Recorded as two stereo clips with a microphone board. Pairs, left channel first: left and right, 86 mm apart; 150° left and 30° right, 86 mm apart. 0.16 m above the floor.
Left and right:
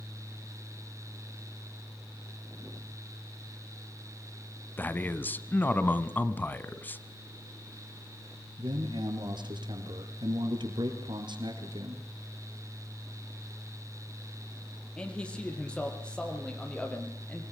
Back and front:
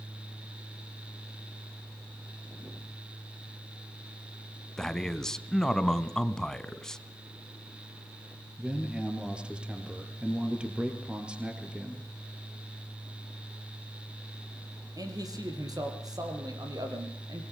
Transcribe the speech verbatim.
That is, not among umpires. Then Ham lost his temper and wanted to break Pont's neck again. And he seated himself solemnly on the oven and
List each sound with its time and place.
4.8 s a man speaking: 80° left, 1.1 m
8.6 s a man speaking: 105° right, 3.5 m
15.0 s a man speaking: 10° left, 4.5 m